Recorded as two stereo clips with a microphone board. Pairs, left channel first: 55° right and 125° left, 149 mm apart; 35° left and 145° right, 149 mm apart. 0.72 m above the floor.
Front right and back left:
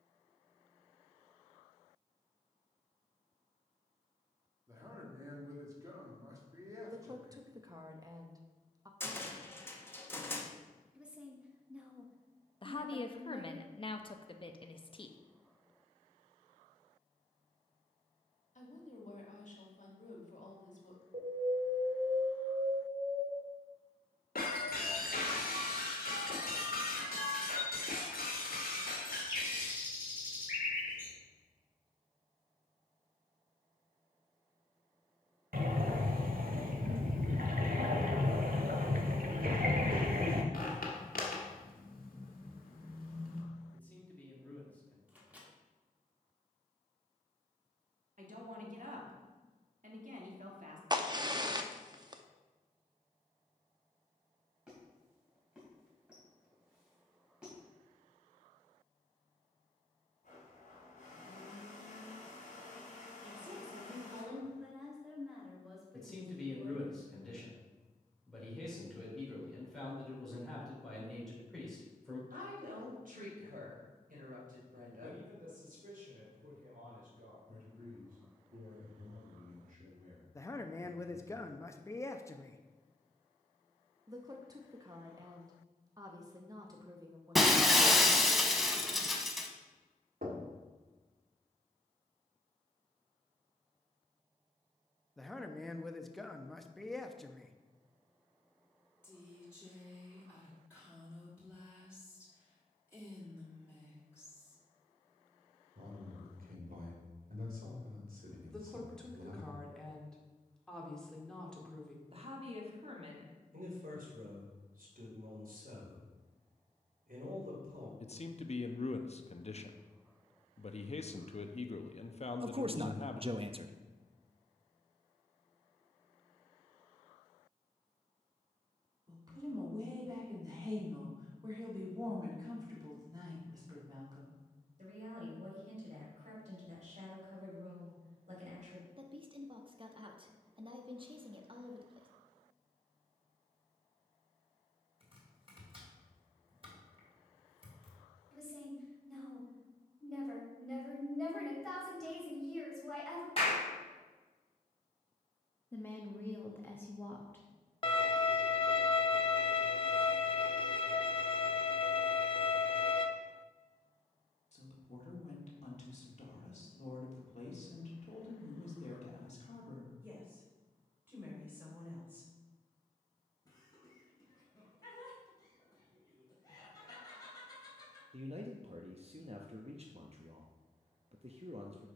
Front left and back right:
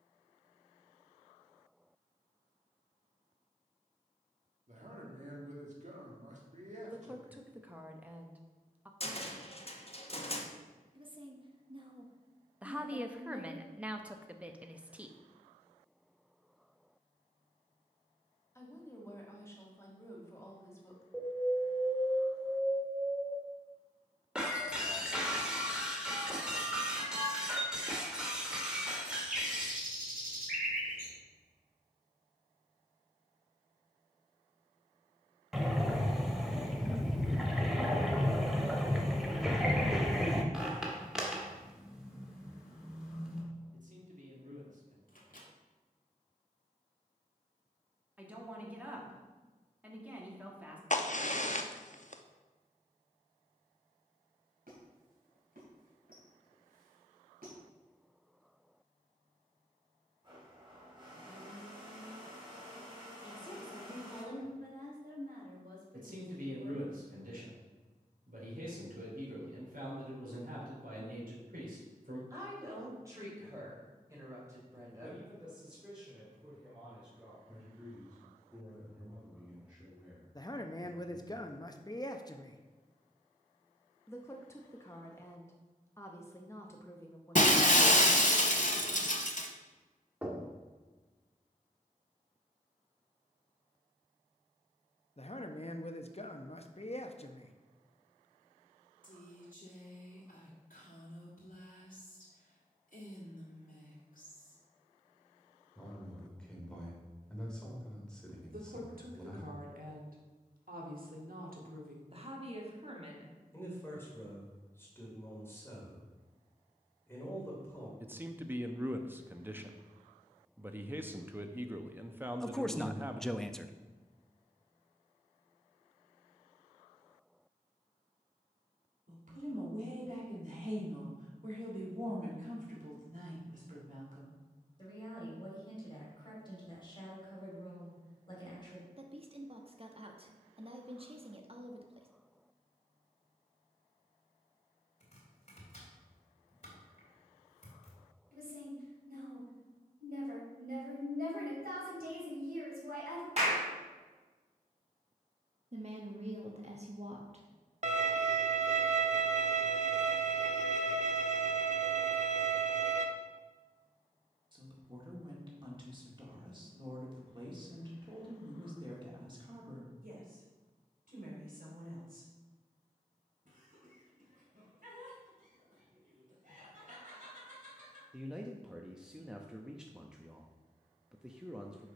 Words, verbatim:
The hunted man with his gun must be after. The clerk took the card and... He was saying, no. The hobby of Herman now took the bit in his teeth. I wonder where I shall find room for all this book. I don't want to get up. And again, he fell fast. It seemed to be in ruinous condition, but he hastened to it eagerly and found that it was inhabited by an aged priest from... I don't treat her, interrupted Brenda. But even the suspicion had put him on his guard. By degrees, poor Edmond showed hair. The hunter man with his gun must be after me. The clerk took the card and, obviously not approving of what he The hunter man with his gun must be after me. D J Iconoblast in the mix. Onward came by, and I saw them sitting. The clerk took the card and, obviously not approving. The hobby of Herman. In the first row stood Monceau. In all the pomp. It seemed to be in ruinous condition, but he hastened to it eagerly and found. Of course not, Joe answered. Put him away back in the haymow, where he'll be warm and comfortable tonight, whispered Malcolm. The reality of what he hinted at crept into that shadow-covered room like an actual... That beast in box got out, and I've been chasing it all over the place. I was saying, no, never, never, never in a thousand days and years will I ever... The man reeled as he walked. To Sardaris, lord of the place, and told him he was there to ask Harbor. Yes, to marry someone else. The united party soon after reached Montreal, but the Hurons were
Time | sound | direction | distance
4.7 | a man speaking | 170° right | 1.8 m
6.9 | a woman speaking | 150° left | 0.9 m
9.0 | a cupboard door | 15° left | 0.9 m
10.9 | a woman speaking | 160° right | 1.1 m
12.6 | a woman speaking | 70° right | 0.7 m
18.6 | a woman speaking | 35° right | 1.6 m
21.1 | an alarm | 120° left | 2 m
24.4 | breaking glass | 60° right | 1.3 m
29.3 | a bird | 160° right | 2.5 m
35.5 | breathing | 125° left | 1.0 m
40.5 | a squeak | 60° right | 1.5 m
43.7 | a man speaking | 135° right | 1.9 m
45.1 | a microwave | 45° left | 1.5 m
48.2 | a woman speaking | 135° left | 1.6 m
50.9 | a crack | 65° left | 0.6 m
54.7 | a squeak | 150° right | 3 m
60.2 | a blender | 85° right | 3 m
63.2 | a woman speaking | 90° left | 2.5 m
64.6 | a woman speaking | 150° right | 3 m
65.9 | a man speaking | 140° right | 3.5 m
72.3 | a woman speaking | 145° left | 3.5 m
75.0 | a man speaking | 130° left | 2 m
77.5 | a man speaking | 130° left | 2.5 m
80.3 | a man speaking | 5° right | 0.5 m
84.1 | a woman speaking | 85° left | 0.7 m
87.3 | breaking glass | 35° left | 0.9 m
90.2 | knocking | 135° left | 1.6 m
95.2 | a man speaking | 30° left | 0.6 m
99.0 | a woman speaking | 45° left | 1.7 m
105.8 | a man speaking | 120° left | 2.5 m
108.5 | a woman speaking | 140° right | 1.8 m
112.1 | a woman speaking | 170° left | 1.5 m
113.5 | a man speaking | 110° left | 2.5 m
118.0 | a man speaking | 75° right | 0.7 m
122.4 | a man speaking | 120° left | 0.5 m
129.1 | a woman speaking | 170° right | 3 m
134.8 | a woman speaking | 90° left | 2.5 m
139.0 | a woman speaking | 170° left | 1.0 m
145.0 | chopping | 75° left | 2.5 m
148.3 | a woman speaking | 145° right | 3.5 m
153.4 | a clap | 105° right | 3.5 m
155.7 | a woman speaking | 125° right | 1.0 m
157.8 | a violin | 110° right | 0.7 m
164.5 | a woman speaking | 90° right | 2.0 m
170.0 | a woman speaking | 160° right | 3.5 m
173.4 | laughter | 120° right | 3 m
178.1 | a man speaking | 130° left | 0.6 m